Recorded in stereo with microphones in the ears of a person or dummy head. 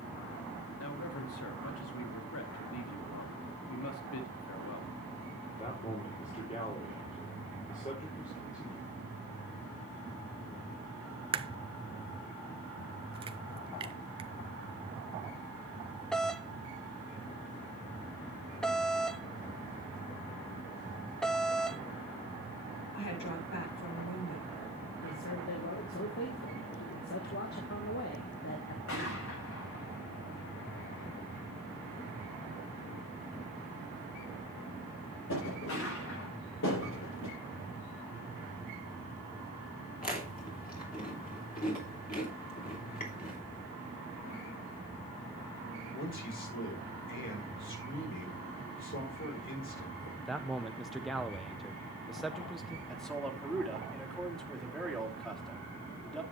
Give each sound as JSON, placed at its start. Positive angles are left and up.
{"t": 0.8, "sound": "a man speaking", "side_deg": 85, "distance_m": 2.5}
{"t": 5.5, "sound": "a man speaking", "side_deg": 30, "distance_m": 3.5}
{"t": 11.3, "sound": "a crack", "side_deg": -20, "distance_m": 0.8}
{"t": 16.1, "sound": "a doorbell", "side_deg": 5, "distance_m": 0.6}
{"t": 22.9, "sound": "a woman speaking", "side_deg": 70, "distance_m": 7.5}
{"t": 25.0, "sound": "a man speaking", "side_deg": 55, "distance_m": 1.7}
{"t": 28.9, "sound": "a gunshot", "side_deg": 80, "distance_m": 7.0}
{"t": 35.3, "sound": "a thud", "side_deg": 70, "distance_m": 7.0}
{"t": 40.0, "sound": "chewing", "side_deg": 35, "distance_m": 3.5}
{"t": 45.9, "sound": "a man speaking", "side_deg": 65, "distance_m": 4.0}
{"t": 50.2, "sound": "a man speaking", "side_deg": 0, "distance_m": 0.9}
{"t": 52.9, "sound": "a man speaking", "side_deg": 0, "distance_m": 2.5}